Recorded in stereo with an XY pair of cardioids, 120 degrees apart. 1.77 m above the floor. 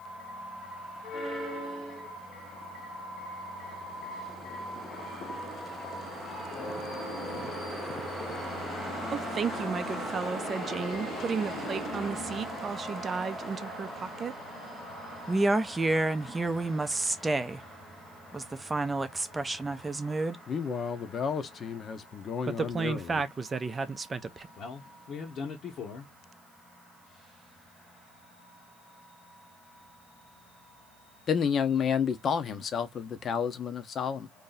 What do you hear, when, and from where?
9.1 s a woman speaking: 35° right, 0.5 m
15.3 s a woman speaking: 15° right, 0.6 m
20.5 s a man speaking: 40° left, 0.8 m
22.5 s a man speaking: 25° right, 0.6 m
24.6 s a man speaking: 60° left, 1.0 m
31.3 s a man speaking: 45° left, 0.8 m